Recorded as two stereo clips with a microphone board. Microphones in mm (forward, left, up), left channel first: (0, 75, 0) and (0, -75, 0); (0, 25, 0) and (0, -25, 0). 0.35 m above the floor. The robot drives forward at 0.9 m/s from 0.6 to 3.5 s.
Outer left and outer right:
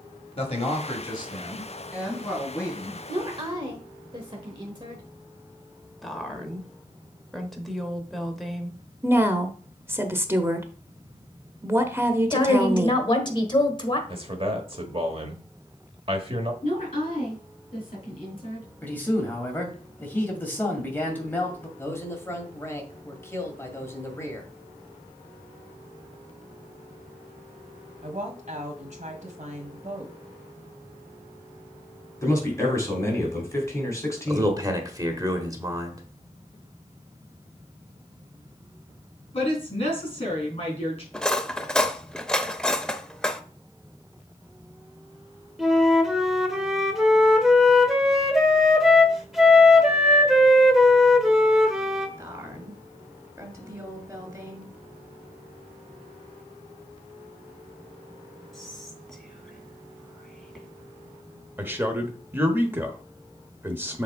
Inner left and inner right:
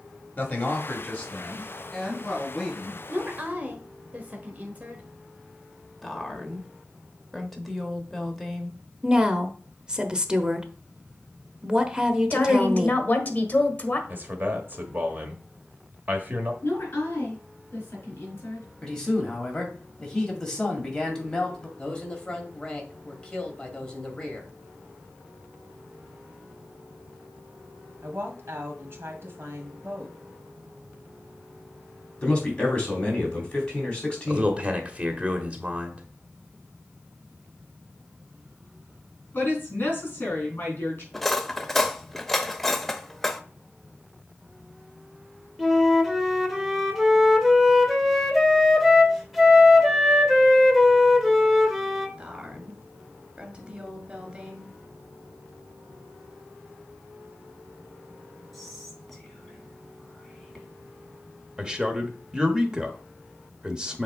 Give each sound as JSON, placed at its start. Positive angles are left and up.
{"t": 0.4, "sound": "a man speaking", "side_deg": 40, "distance_m": 1.4}
{"t": 3.1, "sound": "a woman speaking", "side_deg": -35, "distance_m": 1.2}
{"t": 6.0, "sound": "a woman speaking", "side_deg": 0, "distance_m": 1.1}
{"t": 9.0, "sound": "a woman speaking", "side_deg": -15, "distance_m": 0.8}
{"t": 12.3, "sound": "a woman speaking", "side_deg": 30, "distance_m": 1.3}
{"t": 14.1, "sound": "a man speaking", "side_deg": -40, "distance_m": 1.1}
{"t": 16.6, "sound": "a woman speaking", "side_deg": 40, "distance_m": 3.5}
{"t": 18.8, "sound": "a man speaking", "side_deg": 10, "distance_m": 2.0}
{"t": 21.8, "sound": "a man speaking", "side_deg": 15, "distance_m": 1.6}
{"t": 28.0, "sound": "a woman speaking", "side_deg": -55, "distance_m": 1.8}
{"t": 32.2, "sound": "a man speaking", "side_deg": 20, "distance_m": 2.5}
{"t": 34.3, "sound": "a man speaking", "side_deg": -25, "distance_m": 1.2}
{"t": 39.3, "sound": "a woman speaking", "side_deg": 40, "distance_m": 4.5}
{"t": 41.1, "sound": "cutlery clinking", "side_deg": 5, "distance_m": 0.6}
{"t": 45.6, "sound": "a flute", "side_deg": 0, "distance_m": 1.1}
{"t": 52.2, "sound": "a woman speaking", "side_deg": -20, "distance_m": 2.5}
{"t": 58.5, "sound": "whispering", "side_deg": 0, "distance_m": 2.5}
{"t": 61.6, "sound": "a man speaking", "side_deg": -15, "distance_m": 1.0}